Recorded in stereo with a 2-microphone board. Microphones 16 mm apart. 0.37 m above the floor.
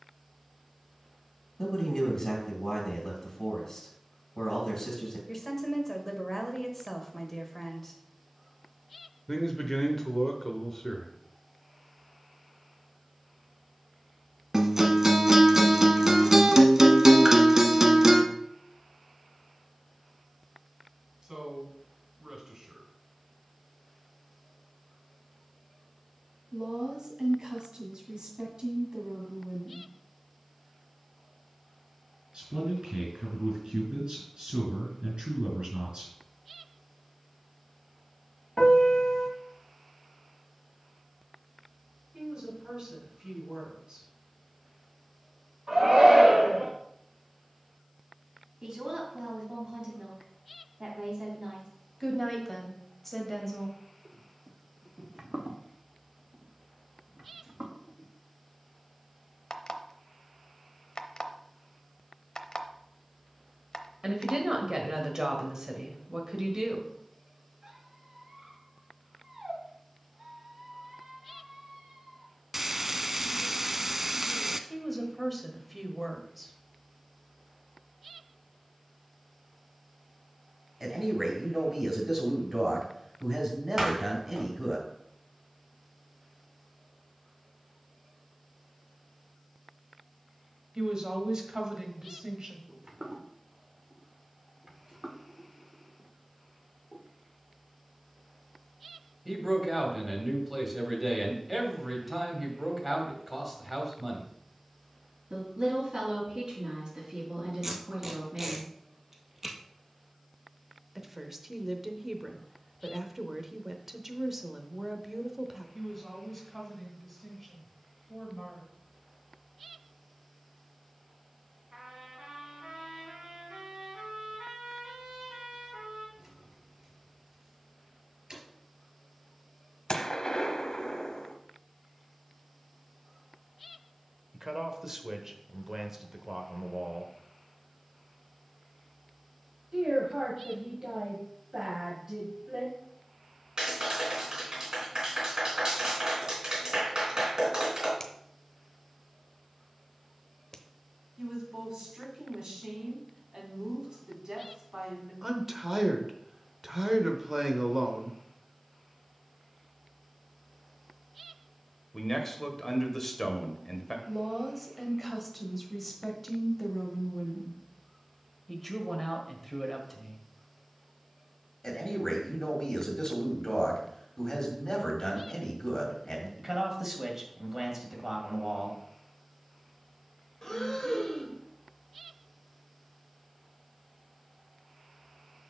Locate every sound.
1.6 s a man speaking: 40° left (ahead or behind), 2.5 m
5.3 s a woman speaking: 10° left (ahead or behind), 1.6 m
9.3 s a man speaking: 20° left (ahead or behind), 0.8 m
14.5 s a guitar: 40° right (ahead or behind), 0.8 m
21.2 s a man speaking: 35° right (ahead or behind), 2.5 m
26.5 s a woman speaking: 70° right (ahead or behind), 2.5 m
32.3 s a man speaking: 65° right (ahead or behind), 4 m
38.6 s a piano: 65° left (ahead or behind), 1.1 m
42.1 s a woman speaking: 65° right (ahead or behind), 4 m
45.7 s a shout: 60° right (ahead or behind), 3.5 m
48.6 s a woman speaking: 60° right (ahead or behind), 3 m
52.0 s a woman speaking: 20° left (ahead or behind), 2 m
54.0 s footsteps: 20° right (ahead or behind), 2 m; by 58.1 s 60° right (ahead or behind), 3.5 m
59.5 s an alarm clock: 60° left (ahead or behind), 0.7 m
64.0 s a woman speaking: 45° right (ahead or behind), 1.4 m
67.6 s a squeak: 55° right (ahead or behind), 3.5 m
72.5 s frying: 20° right (ahead or behind), 0.5 m
74.7 s a woman speaking: 5° left (ahead or behind), 1.3 m
80.8 s a man speaking: 30° right (ahead or behind), 2.5 m
83.8 s a door slam: 35° right (ahead or behind), 2.5 m
90.8 s a woman speaking: 55° right (ahead or behind), 1.7 m
92.7 s footsteps: 60° right (ahead or behind), 3 m; by 97.1 s 5° right (ahead or behind), 1.9 m
99.2 s a man speaking: 10° right (ahead or behind), 2 m
105.3 s a woman speaking: 65° right (ahead or behind), 3.5 m
107.6 s tape being pulled: 15° right (ahead or behind), 1.6 m
111.0 s a woman speaking: 20° right (ahead or behind), 0.8 m
115.7 s a woman speaking: centre (ahead or behind), 1.9 m
121.7 s a trumpet: 70° right (ahead or behind), 3 m
126.2 s keys jangling: 55° right (ahead or behind), 4 m
129.9 s a gunshot: 65° left (ahead or behind), 0.9 m
134.3 s a man speaking: 25° right (ahead or behind), 1.0 m
139.7 s a woman speaking: 40° right (ahead or behind), 1.7 m
143.6 s a clap: 65° right (ahead or behind), 3.5 m
148.0 s a finger snap: 40° left (ahead or behind), 0.8 m
151.2 s a woman speaking: 55° right (ahead or behind), 3 m
155.2 s a man speaking: 20° right (ahead or behind), 0.8 m
161.9 s a man speaking: 20° left (ahead or behind), 1.3 m
164.1 s a woman speaking: 10° left (ahead or behind), 1.7 m
168.5 s a man speaking: 10° left (ahead or behind), 1.6 m
171.6 s a man speaking: 40° left (ahead or behind), 2.5 m
176.4 s a man speaking: 30° right (ahead or behind), 2.0 m
180.4 s breathing: 40° left (ahead or behind), 1.5 m